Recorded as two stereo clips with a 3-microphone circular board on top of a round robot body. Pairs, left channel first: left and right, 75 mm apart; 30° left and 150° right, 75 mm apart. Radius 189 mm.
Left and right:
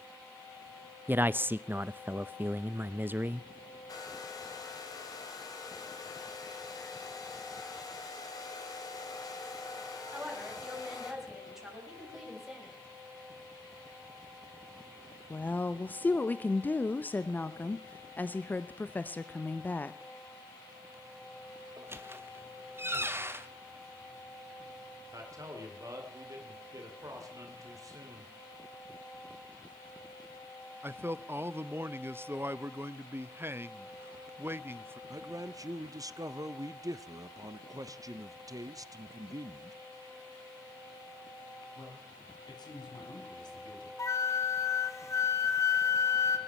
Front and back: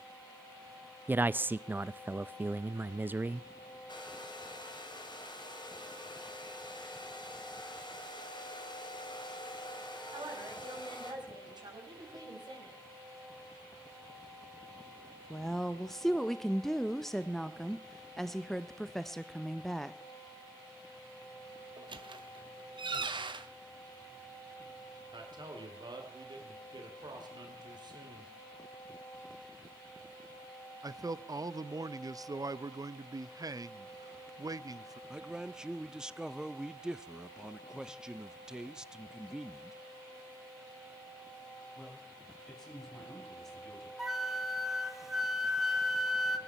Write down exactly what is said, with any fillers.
Yet I seek not a fellow feeling in my misery. However, if the old man does get into trouble, he can plead insanity. Well, we'll see what we can do, said Malcolm, as he heard the professor coming back. I told you, Bud, we didn't get across none too soon. I felt all the morning as though I were going to be hanged, waiting for... I grant you we discover we differ upon a question of taste and convenience. Well, it seems my uncle is the guilty.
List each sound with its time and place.
1.1 s a man speaking: 115° right, 0.5 m
3.9 s a hair dryer: 50° left, 1.9 m
10.1 s a woman speaking: 175° right, 4.5 m
15.3 s a woman speaking: 110° left, 0.9 m
21.8 s a squeak: 150° right, 1.0 m
25.1 s a man speaking: 130° right, 2.5 m
30.8 s a man speaking: 140° right, 0.7 m
35.1 s a man speaking: 70° right, 0.7 m
41.8 s a man speaking: 115° left, 4 m
44.0 s a flute: 125° left, 1.7 m